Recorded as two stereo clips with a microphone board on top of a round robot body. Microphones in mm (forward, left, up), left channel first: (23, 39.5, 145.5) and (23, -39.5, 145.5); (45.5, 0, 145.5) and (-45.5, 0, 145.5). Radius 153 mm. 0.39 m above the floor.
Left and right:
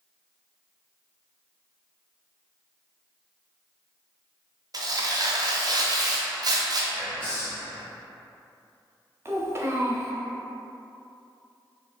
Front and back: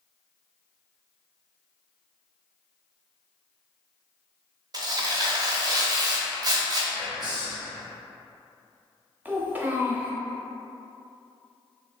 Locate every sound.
4.7 s tearing paper: 135° right, 0.5 m
6.9 s whispering: 165° left, 1.6 m
9.2 s a child speaking: 120° right, 0.9 m